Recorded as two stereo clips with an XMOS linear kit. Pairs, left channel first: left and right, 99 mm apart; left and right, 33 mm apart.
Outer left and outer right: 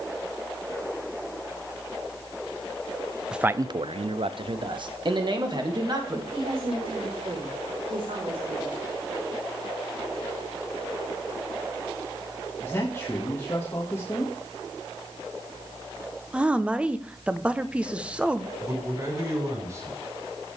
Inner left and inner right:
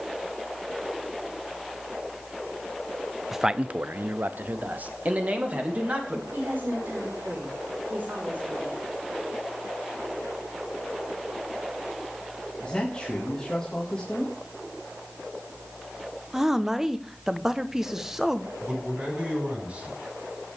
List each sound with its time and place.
3.3 s a man speaking: 5° right (ahead or behind), 0.6 m; by 6.2 s 45° right (ahead or behind), 3 m
6.3 s a woman speaking: 70° right (ahead or behind), 4.5 m
12.6 s a man speaking: 25° left (ahead or behind), 2 m
16.3 s a woman speaking: 10° right (ahead or behind), 1.0 m
18.6 s a man speaking: 30° right (ahead or behind), 5.5 m